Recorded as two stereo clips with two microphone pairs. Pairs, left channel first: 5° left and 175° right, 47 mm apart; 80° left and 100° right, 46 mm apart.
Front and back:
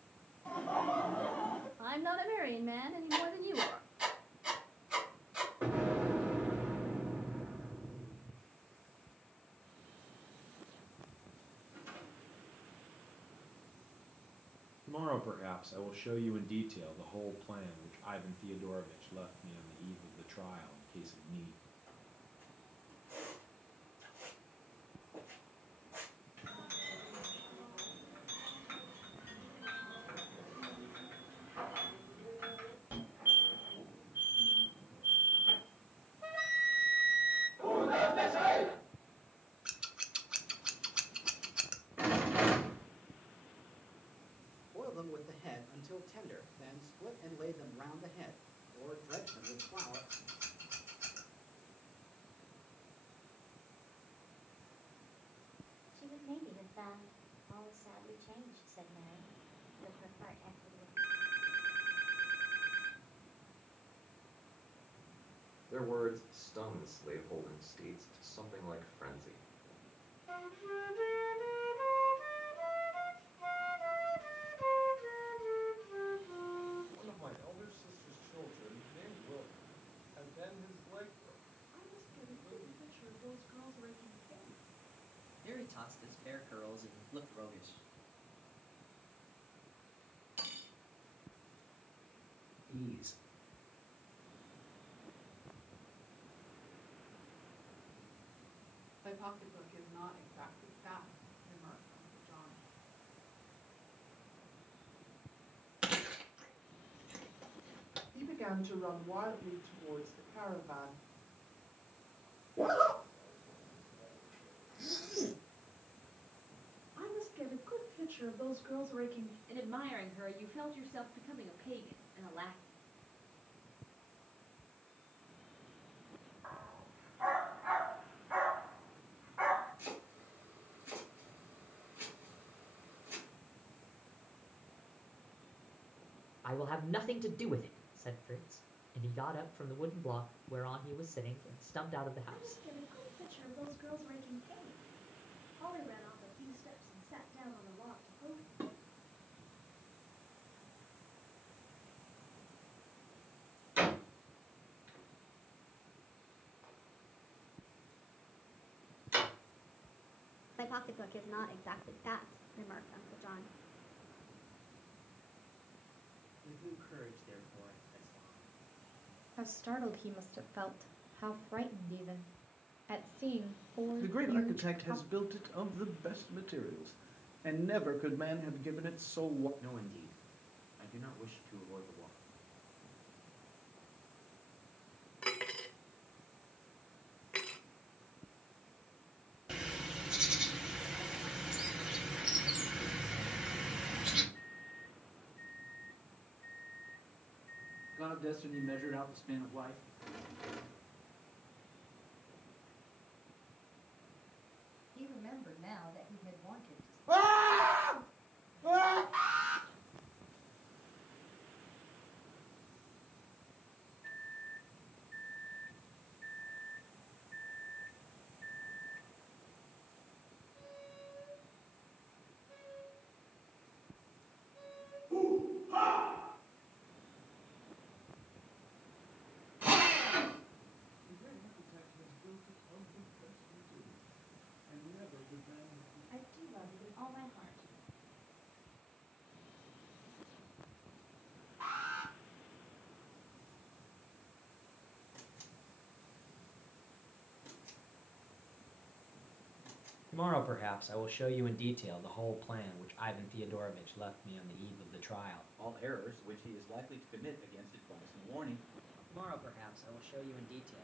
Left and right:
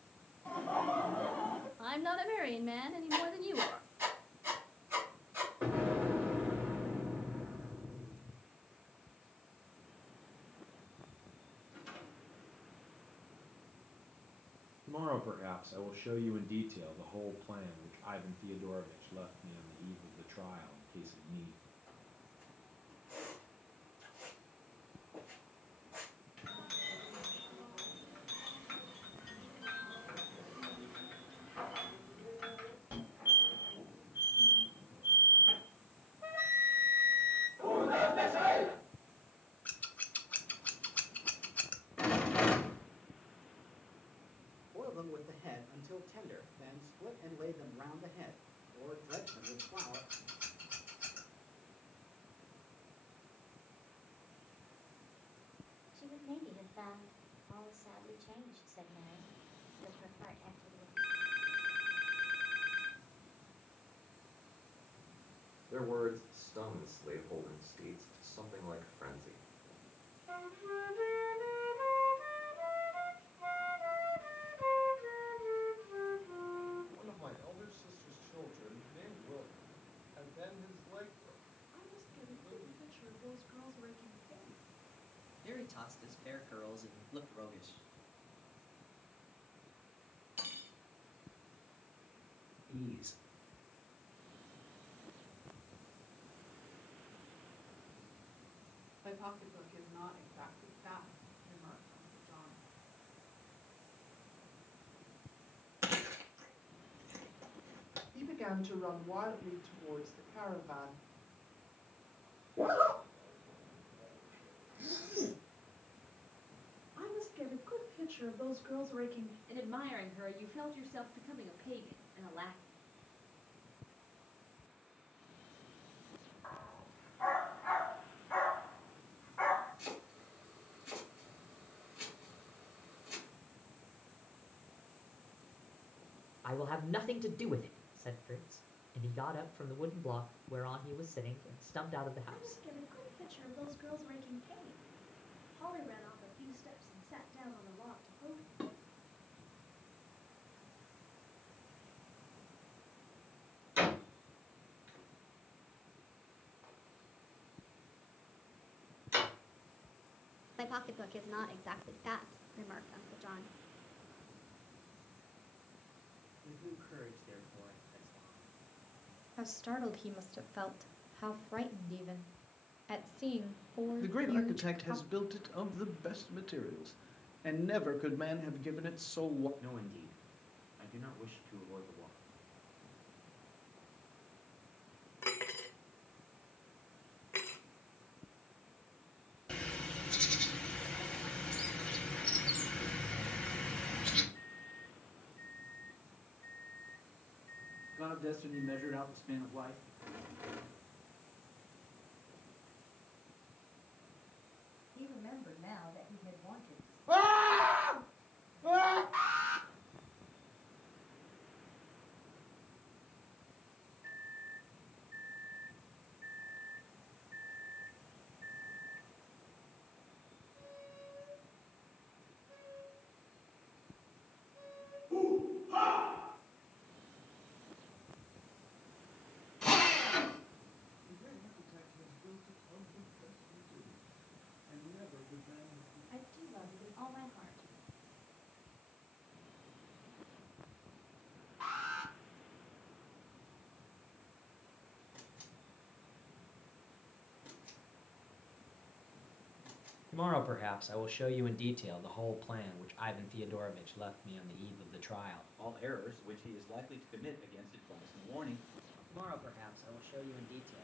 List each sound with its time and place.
0.5 s laughter: 45° left, 0.9 m
1.8 s a woman speaking: 175° right, 0.6 m
3.1 s writing: 110° right, 1.3 m
5.6 s an explosion: 145° right, 1.9 m
11.7 s a rattle: 175° right, 3 m
14.9 s a man speaking: 105° right, 0.5 m
21.9 s a squeak: 160° right, 4 m
26.4 s a clink: 175° left, 3 m
32.9 s a fire alarm: 140° right, 2.5 m
36.2 s a flute: 115° right, 0.6 m
37.6 s a shout: 120° right, 1.6 m
39.6 s scissors: 120° left, 0.6 m
42.0 s a rattle: 150° left, 1.6 m
44.7 s a man speaking: 90° right, 1.1 m
49.1 s scissors: 155° right, 2 m
55.9 s a woman speaking: straight behind, 2.5 m
61.0 s a phone ringing: straight behind, 0.6 m
65.7 s a man speaking: 100° right, 1.2 m
70.3 s a flute: 90° right, 0.9 m
76.9 s a man speaking: 155° right, 3.5 m
81.7 s a woman speaking: 165° left, 1.7 m
85.4 s a man speaking: 160° left, 1.4 m
90.4 s cutlery clinking: 140° right, 0.7 m
92.7 s a man speaking: 150° right, 3 m
99.0 s a woman speaking: 130° right, 1.8 m
105.8 s chewing: 110° right, 0.9 m
108.1 s a woman speaking: 175° right, 3 m
112.6 s a zipper: 90° right, 0.7 m
117.0 s a woman speaking: 150° right, 2.5 m
119.5 s a woman speaking: 130° right, 2.5 m
126.4 s a dog barking: 135° left, 1.1 m
129.8 s chopping: 175° right, 4 m
136.4 s a man speaking: 40° left, 0.5 m
142.3 s a woman speaking: 165° left, 1.8 m
148.6 s dishes clattering: 175° left, 1.6 m
153.8 s a door slam: 135° right, 2 m
160.6 s a woman speaking: 20° right, 0.5 m
166.4 s a man speaking: 150° right, 1.9 m
169.4 s a woman speaking: straight behind, 0.7 m
174.0 s a man speaking: 160° left, 0.7 m
179.6 s a man speaking: 150° right, 1.5 m
185.2 s cutlery clinking: 75° left, 0.6 m
189.5 s a bird: 130° left, 0.9 m
194.3 s a microwave: 65° left, 0.7 m
198.0 s a man speaking: 120° right, 2.0 m
200.0 s a rattle: 90° right, 0.9 m
204.9 s a woman speaking: 95° left, 1.5 m
207.1 s a scream: 155° right, 0.9 m
209.1 s an alarm: 135° right, 2.0 m
214.0 s a microwave: 90° right, 0.5 m
220.6 s a squeak: 90° right, 0.9 m
225.1 s a shout: 150° right, 4 m
229.6 s a drill: 155° left, 1.0 m
231.1 s a man speaking: 165° right, 3.5 m
236.1 s a woman speaking: 145° right, 3.5 m
241.6 s an alarm: 165° right, 3 m
245.1 s a camera shutter: 155° right, 1.9 m
250.1 s a man speaking: 30° left, 0.6 m
255.6 s a man speaking: straight behind, 1.6 m
259.1 s a man speaking: 120° right, 0.7 m